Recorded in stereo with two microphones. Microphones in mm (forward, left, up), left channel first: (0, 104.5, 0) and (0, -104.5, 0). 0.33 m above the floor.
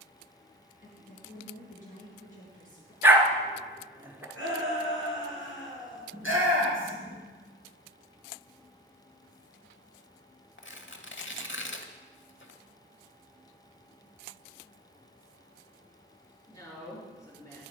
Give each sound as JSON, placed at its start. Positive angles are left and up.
{"t": 0.8, "sound": "a woman speaking", "side_deg": 40, "distance_m": 5.0}
{"t": 3.0, "sound": "a dog barking", "side_deg": -10, "distance_m": 1.1}
{"t": 4.3, "sound": "a shout", "side_deg": 65, "distance_m": 3.5}
{"t": 6.1, "sound": "a shout", "side_deg": 75, "distance_m": 3.5}
{"t": 10.6, "sound": "tearing paper", "side_deg": 65, "distance_m": 0.7}
{"t": 16.5, "sound": "a man speaking", "side_deg": 15, "distance_m": 4.0}